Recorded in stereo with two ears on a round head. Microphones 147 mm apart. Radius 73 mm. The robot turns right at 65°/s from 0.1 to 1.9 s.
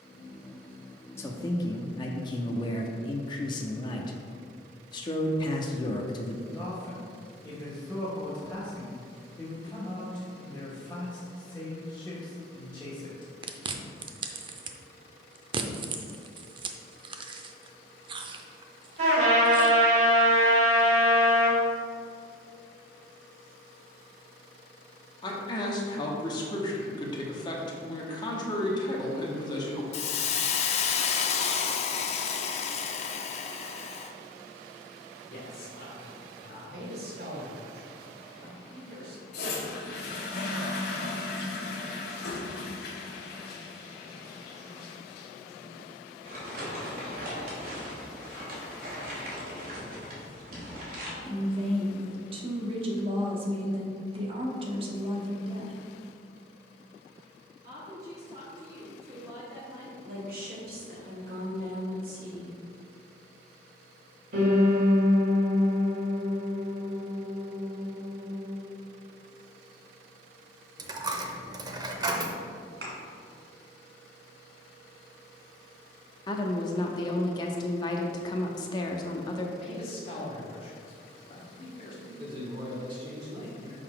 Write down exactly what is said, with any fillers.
So thinking, I became aware of an increasing light. Strode past York to the... Often, if they saw boats passing, they would come out in their fast-sailing ships and chase it. I asked how prescription could take effect when a contrary title had possession of... Yes, uh, I discovered in vain, two rigid laws made them the arbiters of life and death. Our Jews come to you to avoid that life like ships that have gone down at sea. Adam was not the only guest invited to come upstairs on other days.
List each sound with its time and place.
1.2 s a man speaking: 15° left (ahead or behind), 0.6 m; by 6.4 s 25° left (ahead or behind), 0.6 m
6.5 s a man speaking: 10° left (ahead or behind), 1.5 m
13.4 s chewing: 30° right (ahead or behind), 0.5 m
19.0 s a trumpet: 45° right (ahead or behind), 2.5 m
25.2 s a man speaking: 25° left (ahead or behind), 1.1 m
29.9 s a hiss: 40° left (ahead or behind), 0.5 m
35.3 s a man speaking: 60° left (ahead or behind), 2.5 m
36.7 s a man speaking: 65° right (ahead or behind), 2.0 m
39.3 s a toilet flushing: 70° left (ahead or behind), 1.4 m
46.2 s crumpling: 55° right (ahead or behind), 2 m
51.2 s a woman speaking: 35° right (ahead or behind), 1.1 m
57.6 s a woman speaking: 20° right (ahead or behind), 1.2 m
60.1 s a woman speaking: 60° right (ahead or behind), 2.5 m
64.3 s a piano: 60° right (ahead or behind), 2.5 m
70.8 s a dropped coin: 25° right (ahead or behind), 0.6 m
72.8 s a thud: 70° right (ahead or behind), 2 m
76.3 s a woman speaking: 25° left (ahead or behind), 0.6 m
79.6 s a man speaking: 35° left (ahead or behind), 1.7 m
82.1 s a man speaking: 30° right (ahead or behind), 2 m